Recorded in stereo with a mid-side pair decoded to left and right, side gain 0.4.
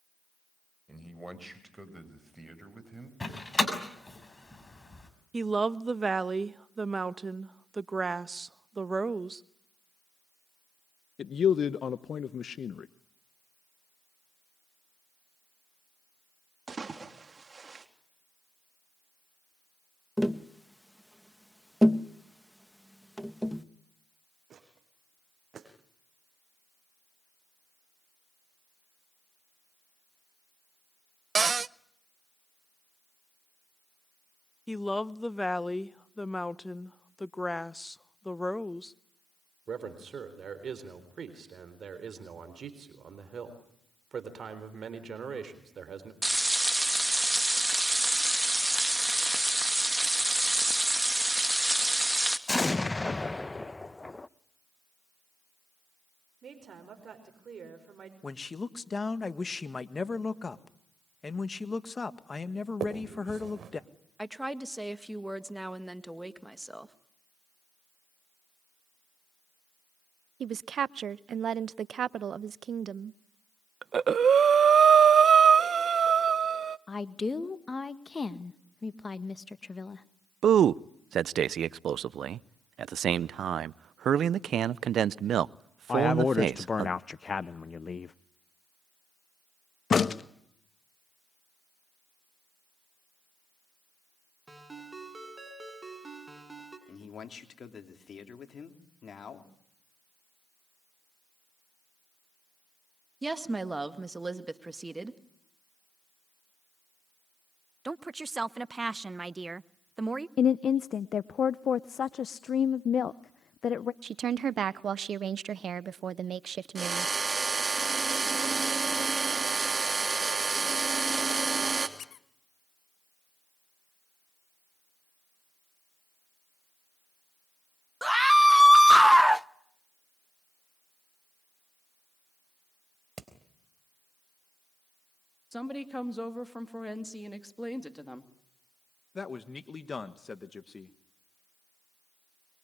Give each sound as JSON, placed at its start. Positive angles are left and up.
{"t": 0.9, "sound": "a man speaking", "azimuth_deg": -10, "distance_m": 5.5}
{"t": 3.2, "sound": "a door slam", "azimuth_deg": 15, "distance_m": 6.5}
{"t": 5.3, "sound": "a woman speaking", "azimuth_deg": -35, "distance_m": 1.1}
{"t": 11.2, "sound": "a man speaking", "azimuth_deg": 55, "distance_m": 0.8}
{"t": 16.7, "sound": "a splash", "azimuth_deg": -40, "distance_m": 3.0}
{"t": 20.2, "sound": "tapping", "azimuth_deg": 0, "distance_m": 1.4}
{"t": 24.5, "sound": "footsteps", "azimuth_deg": -55, "distance_m": 5.0}
{"t": 31.4, "sound": "a cupboard door", "azimuth_deg": -40, "distance_m": 0.6}
{"t": 34.7, "sound": "a woman speaking", "azimuth_deg": 10, "distance_m": 0.9}
{"t": 39.7, "sound": "a man speaking", "azimuth_deg": -55, "distance_m": 4.0}
{"t": 46.2, "sound": "frying", "azimuth_deg": -10, "distance_m": 2.5}
{"t": 52.5, "sound": "an explosion", "azimuth_deg": 15, "distance_m": 0.8}
{"t": 56.4, "sound": "a woman speaking", "azimuth_deg": -55, "distance_m": 5.5}
{"t": 58.2, "sound": "a man speaking", "azimuth_deg": 30, "distance_m": 1.7}
{"t": 62.8, "sound": "a finger snap", "azimuth_deg": -60, "distance_m": 4.0}
{"t": 64.2, "sound": "a woman speaking", "azimuth_deg": -10, "distance_m": 1.9}
{"t": 70.4, "sound": "a woman speaking", "azimuth_deg": -60, "distance_m": 0.7}
{"t": 73.8, "sound": "breathing", "azimuth_deg": -55, "distance_m": 0.7}
{"t": 76.9, "sound": "a woman speaking", "azimuth_deg": 30, "distance_m": 1.7}
{"t": 80.4, "sound": "a man speaking", "azimuth_deg": -65, "distance_m": 0.6}
{"t": 85.9, "sound": "a man speaking", "azimuth_deg": 35, "distance_m": 0.8}
{"t": 89.9, "sound": "a crack", "azimuth_deg": 45, "distance_m": 1.2}
{"t": 94.5, "sound": "a ringtone", "azimuth_deg": -20, "distance_m": 5.5}
{"t": 96.9, "sound": "a man speaking", "azimuth_deg": 50, "distance_m": 3.0}
{"t": 103.2, "sound": "a woman speaking", "azimuth_deg": -25, "distance_m": 1.8}
{"t": 107.8, "sound": "a woman speaking", "azimuth_deg": -25, "distance_m": 0.8}
{"t": 110.4, "sound": "a woman speaking", "azimuth_deg": 55, "distance_m": 0.6}
{"t": 114.0, "sound": "a woman speaking", "azimuth_deg": -60, "distance_m": 0.7}
{"t": 116.8, "sound": "a drill", "azimuth_deg": -30, "distance_m": 3.0}
{"t": 122.0, "sound": "a squeak", "azimuth_deg": 70, "distance_m": 0.9}
{"t": 128.0, "sound": "a scream", "azimuth_deg": -5, "distance_m": 0.7}
{"t": 133.2, "sound": "hammering", "azimuth_deg": -30, "distance_m": 4.0}
{"t": 135.5, "sound": "a woman speaking", "azimuth_deg": 0, "distance_m": 2.5}
{"t": 139.2, "sound": "a man speaking", "azimuth_deg": 35, "distance_m": 1.4}